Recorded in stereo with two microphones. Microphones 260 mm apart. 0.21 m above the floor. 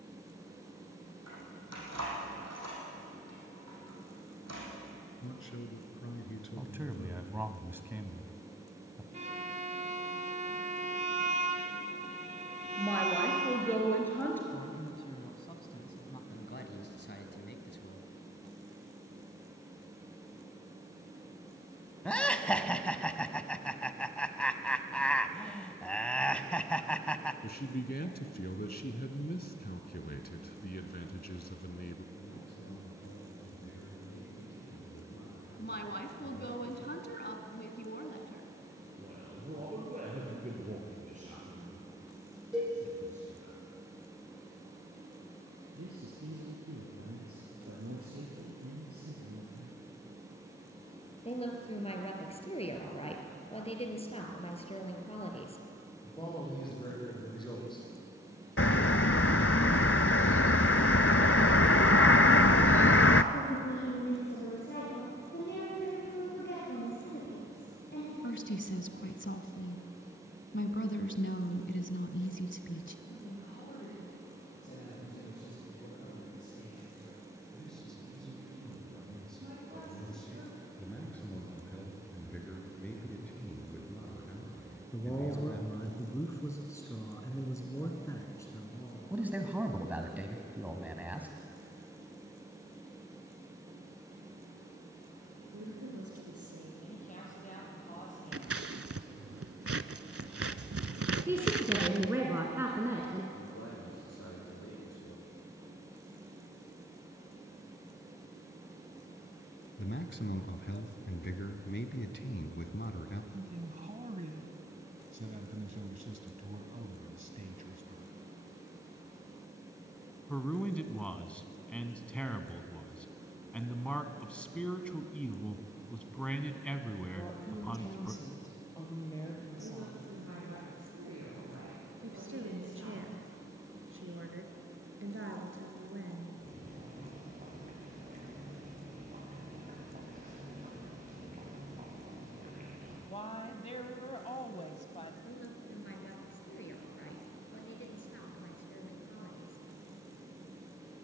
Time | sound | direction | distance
1.3 | keys jangling | 80° right | 6.5 m
5.2 | a man speaking | 55° left (ahead or behind) | 2.5 m
6.6 | a man speaking | 10° right (ahead or behind) | 1.2 m
9.1 | a violin | 30° right (ahead or behind) | 1.3 m
12.8 | a woman speaking | 5° left (ahead or behind) | 4 m
14.5 | a man speaking | 20° left (ahead or behind) | 1.4 m
16.3 | a man speaking | 40° left (ahead or behind) | 1.8 m
22.1 | laughter | 5° left (ahead or behind) | 1.2 m
27.4 | a man speaking | 40° left (ahead or behind) | 1.7 m
32.1 | a man speaking | 75° left (ahead or behind) | 7.5 m
35.6 | a woman speaking | 40° left (ahead or behind) | 2 m
39.0 | a man speaking | 30° right (ahead or behind) | 4 m
42.5 | a cowbell | 5° right (ahead or behind) | 7.5 m
45.8 | a man speaking | 60° right (ahead or behind) | 3.5 m
51.2 | a woman speaking | 25° left (ahead or behind) | 3.5 m
56.0 | a man speaking | 20° left (ahead or behind) | 7.5 m
58.6 | a bird | 55° left (ahead or behind) | 0.9 m
63.3 | a woman speaking | 40° left (ahead or behind) | 5 m
68.2 | a woman speaking | 45° left (ahead or behind) | 1.7 m
73.0 | a man speaking | 35° left (ahead or behind) | 9.5 m
77.5 | a man speaking | centre (ahead or behind) | 10 m
79.4 | a woman speaking | 35° right (ahead or behind) | 6.5 m
80.8 | a man speaking | 5° left (ahead or behind) | 3 m
84.9 | a man speaking | 10° left (ahead or behind) | 1.9 m
89.1 | a man speaking | 5° right (ahead or behind) | 1.4 m
95.3 | a woman speaking | 60° right (ahead or behind) | 6.5 m
96.8 | a man speaking | 30° left (ahead or behind) | 6.5 m
98.3 | scissors | 60° right (ahead or behind) | 0.6 m
101.3 | a woman speaking | 10° right (ahead or behind) | 2 m
103.3 | a man speaking | 75° left (ahead or behind) | 6 m
109.8 | a man speaking | 45° left (ahead or behind) | 1.3 m
113.3 | a man speaking | 30° right (ahead or behind) | 1.2 m
120.3 | a man speaking | 5° left (ahead or behind) | 1.5 m
127.1 | a woman speaking | 15° left (ahead or behind) | 4.5 m
129.6 | a woman speaking | 70° right (ahead or behind) | 4.5 m
132.0 | a woman speaking | 50° right (ahead or behind) | 3 m
136.4 | boiling | 30° right (ahead or behind) | 7.5 m
143.1 | a woman speaking | 25° left (ahead or behind) | 1.0 m
145.2 | a woman speaking | 50° left (ahead or behind) | 3.5 m